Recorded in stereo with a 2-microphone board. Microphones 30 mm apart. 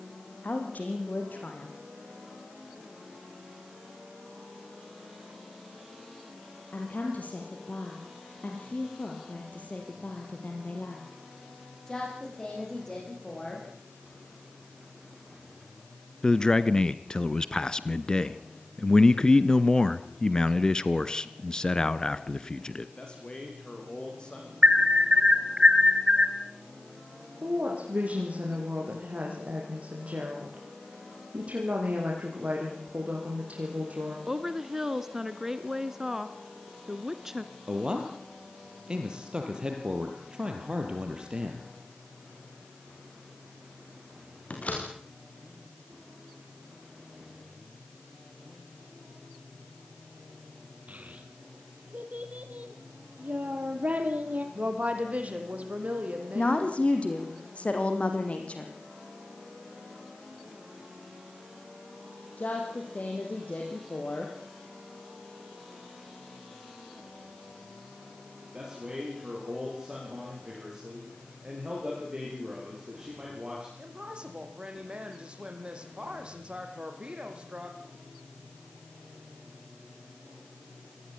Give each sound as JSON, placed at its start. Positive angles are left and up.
{"t": 0.4, "sound": "a woman speaking", "side_deg": 75, "distance_m": 6.0}
{"t": 6.7, "sound": "a woman speaking", "side_deg": 65, "distance_m": 4.0}
{"t": 11.9, "sound": "a woman speaking", "side_deg": 20, "distance_m": 8.0}
{"t": 16.2, "sound": "a man speaking", "side_deg": 25, "distance_m": 1.2}
{"t": 23.0, "sound": "a man speaking", "side_deg": 30, "distance_m": 7.5}
{"t": 24.6, "sound": "an alarm", "side_deg": -35, "distance_m": 3.0}
{"t": 27.4, "sound": "a woman speaking", "side_deg": -50, "distance_m": 5.5}
{"t": 34.3, "sound": "a woman speaking", "side_deg": -15, "distance_m": 1.2}
{"t": 37.7, "sound": "a man speaking", "side_deg": -35, "distance_m": 3.5}
{"t": 44.5, "sound": "a door slam", "side_deg": 55, "distance_m": 6.0}
{"t": 50.9, "sound": "a child speaking", "side_deg": -60, "distance_m": 3.0}
{"t": 54.5, "sound": "a woman speaking", "side_deg": -55, "distance_m": 4.5}
{"t": 56.4, "sound": "a woman speaking", "side_deg": 45, "distance_m": 4.5}
{"t": 62.4, "sound": "a woman speaking", "side_deg": 65, "distance_m": 5.0}
{"t": 68.5, "sound": "a man speaking", "side_deg": -25, "distance_m": 9.5}
{"t": 73.8, "sound": "a woman speaking", "side_deg": -35, "distance_m": 4.5}